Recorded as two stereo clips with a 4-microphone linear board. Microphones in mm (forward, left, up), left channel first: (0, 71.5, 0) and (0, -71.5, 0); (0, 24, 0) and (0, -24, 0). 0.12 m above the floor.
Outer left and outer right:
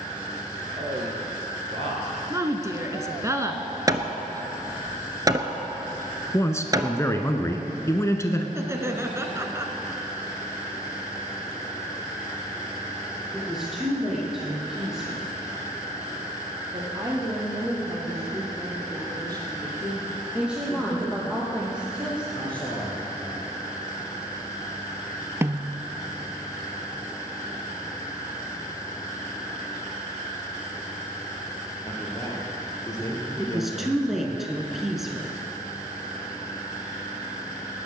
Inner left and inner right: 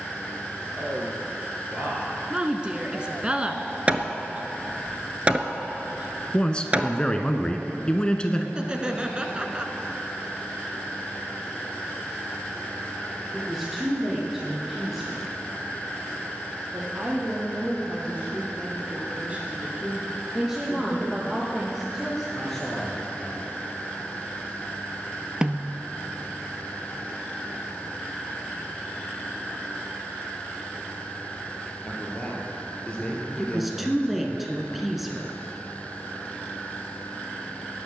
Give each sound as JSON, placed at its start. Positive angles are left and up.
{"t": 0.8, "sound": "a man speaking", "side_deg": -45, "distance_m": 2.5}
{"t": 2.3, "sound": "a woman speaking", "side_deg": -20, "distance_m": 1.1}
{"t": 3.9, "sound": "hammering", "side_deg": -25, "distance_m": 0.8}
{"t": 6.3, "sound": "a man speaking", "side_deg": 20, "distance_m": 1.1}
{"t": 8.6, "sound": "laughter", "side_deg": -20, "distance_m": 1.4}
{"t": 13.3, "sound": "a woman speaking", "side_deg": 0, "distance_m": 3.5}
{"t": 16.7, "sound": "a woman speaking", "side_deg": -30, "distance_m": 4.0}
{"t": 20.3, "sound": "a woman speaking", "side_deg": -5, "distance_m": 4.0}
{"t": 22.4, "sound": "a man speaking", "side_deg": 10, "distance_m": 2.5}
{"t": 25.4, "sound": "a snare drum", "side_deg": -20, "distance_m": 0.7}
{"t": 31.8, "sound": "a man speaking", "side_deg": 25, "distance_m": 3.5}
{"t": 33.4, "sound": "a woman speaking", "side_deg": 0, "distance_m": 1.5}